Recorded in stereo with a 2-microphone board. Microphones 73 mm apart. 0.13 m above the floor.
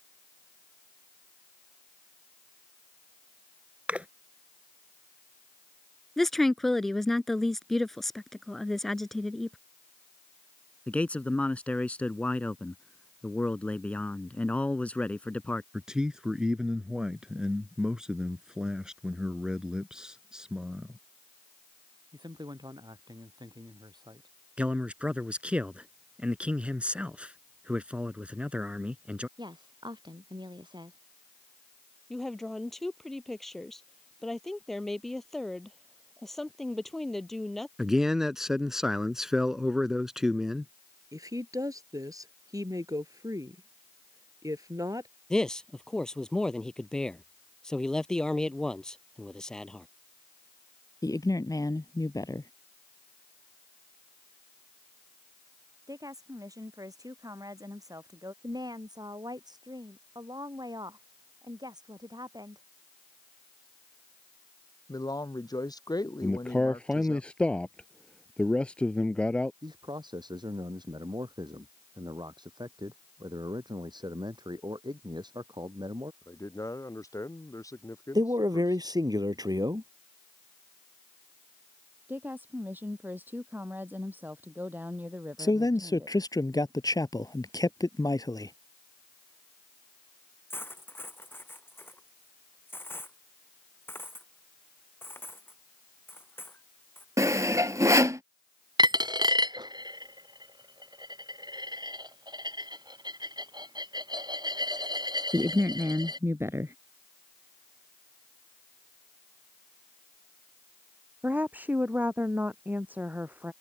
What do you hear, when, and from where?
3.9 s a splash: 15° right (ahead or behind)
6.2 s a woman speaking: 5° left (ahead or behind)
10.9 s a man speaking: 20° left (ahead or behind)
15.7 s a man speaking: 10° right (ahead or behind)
22.1 s a man speaking: 70° right (ahead or behind)
24.6 s a man speaking: 15° right (ahead or behind)
29.4 s a woman speaking: 80° right
32.1 s a woman speaking: 5° left (ahead or behind)
37.8 s a man speaking: 5° right (ahead or behind)
41.1 s a woman speaking: 55° right (ahead or behind)
45.3 s a man speaking: 10° left (ahead or behind)
51.0 s a woman speaking: 55° left (ahead or behind)
55.9 s a woman speaking: 55° right (ahead or behind)
58.4 s a woman speaking: 65° right (ahead or behind)
64.9 s a man speaking: 60° left (ahead or behind)
66.2 s a man speaking: 15° left (ahead or behind)
69.6 s a man speaking: 75° right (ahead or behind)
76.2 s a man speaking: 50° left (ahead or behind)
78.2 s a man speaking: 60° right (ahead or behind)
82.1 s a woman speaking: 25° right (ahead or behind)
85.4 s a man speaking: 55° left (ahead or behind)
90.5 s cutlery clinking: 30° left (ahead or behind)
97.2 s sawing: 45° right (ahead or behind)
98.8 s a dropped coin: 75° right (ahead or behind)
105.3 s a woman speaking: 35° right (ahead or behind)
111.2 s a woman speaking: 20° right (ahead or behind)